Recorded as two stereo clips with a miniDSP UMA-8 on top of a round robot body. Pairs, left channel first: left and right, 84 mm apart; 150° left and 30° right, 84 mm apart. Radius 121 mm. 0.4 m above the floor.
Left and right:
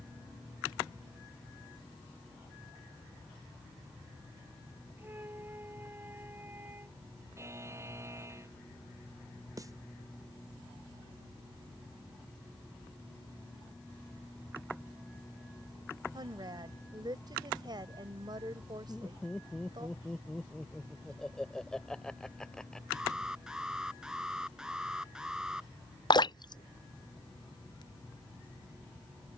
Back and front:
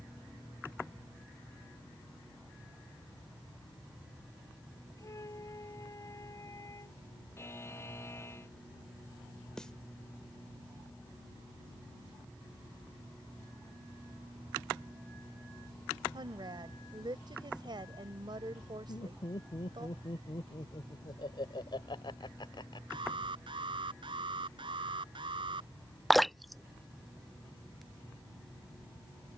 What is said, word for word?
Conrad lifted his head and muttered hoarsely.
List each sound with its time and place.
5.0 s a flute: 155° right
7.4 s a buzzer: 150° right
9.6 s a snare drum: 130° right
16.1 s a woman speaking: 60° right
18.9 s laughter: 175° left
22.9 s an alarm: 10° right
26.1 s dripping: 60° left